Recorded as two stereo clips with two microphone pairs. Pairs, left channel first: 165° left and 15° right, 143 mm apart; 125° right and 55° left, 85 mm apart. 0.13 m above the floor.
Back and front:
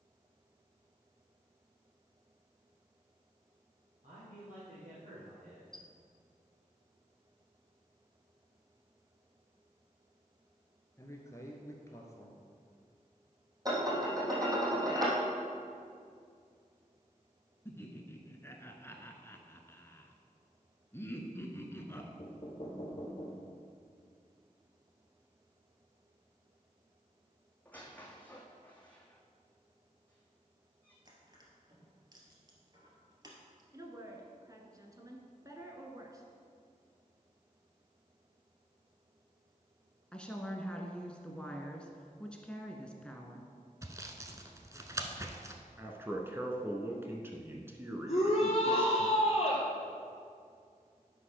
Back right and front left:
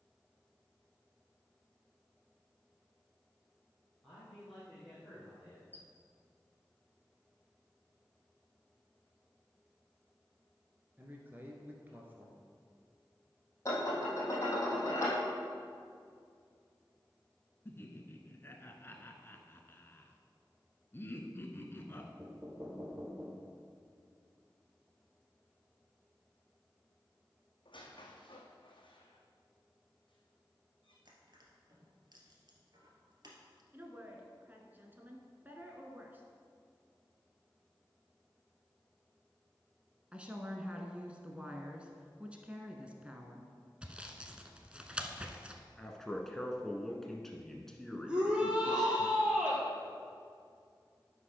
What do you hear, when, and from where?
4.0 s a man speaking: 40° right, 4 m
5.7 s a squeak: 110° left, 1.4 m
11.0 s a man speaking: 105° left, 1.4 m
13.7 s dishes clattering: 75° right, 3 m
17.6 s laughter: 145° right, 1.1 m
22.2 s knocking: 125° left, 1.9 m
27.6 s a squeak: 115° right, 1.9 m
31.1 s crushing: 45° left, 2 m
33.7 s a woman speaking: 20° left, 1.5 m
40.1 s a woman speaking: 100° left, 1.1 m
43.8 s sawing: straight ahead, 0.9 m
45.8 s a man speaking: 50° right, 1.1 m
48.1 s a shout: 130° left, 3.5 m